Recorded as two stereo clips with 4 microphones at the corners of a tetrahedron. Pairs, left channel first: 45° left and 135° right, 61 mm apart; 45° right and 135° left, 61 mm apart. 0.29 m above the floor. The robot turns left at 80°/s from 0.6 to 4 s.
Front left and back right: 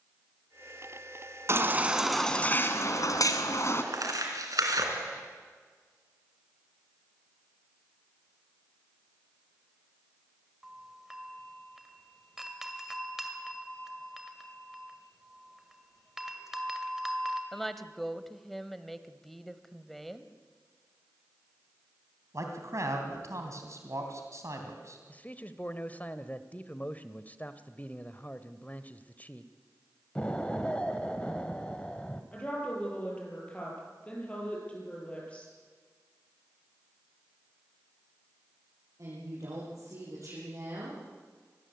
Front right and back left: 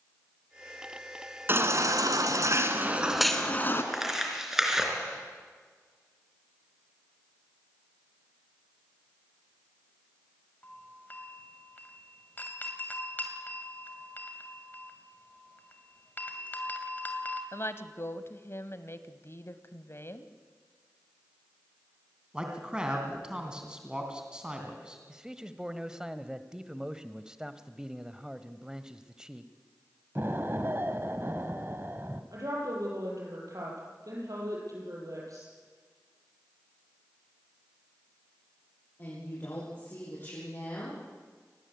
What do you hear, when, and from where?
1.5 s a baby crying: 175° right, 2 m; by 3.8 s straight ahead, 2 m
3.9 s tearing paper: 135° right, 3.5 m; by 4.9 s 145° right, 3.5 m
10.6 s a doorbell: 55° right, 2.5 m
17.5 s a woman speaking: 40° right, 1.3 m
22.3 s a man speaking: 150° right, 3 m
25.1 s a man speaking: 65° left, 1.2 m
30.1 s an explosion: 110° left, 1.6 m
32.3 s a woman speaking: 115° left, 8.5 m
39.0 s a woman speaking: 95° right, 8.5 m